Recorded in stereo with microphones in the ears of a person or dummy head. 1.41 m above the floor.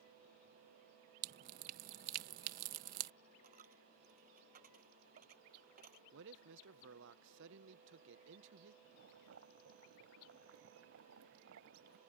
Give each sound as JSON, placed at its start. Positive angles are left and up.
{"t": 1.2, "sound": "dripping", "side_deg": -45}
{"t": 3.4, "sound": "a dropped coin", "side_deg": -45}
{"t": 6.1, "sound": "a man speaking", "side_deg": -65}
{"t": 8.8, "sound": "boiling", "side_deg": -60}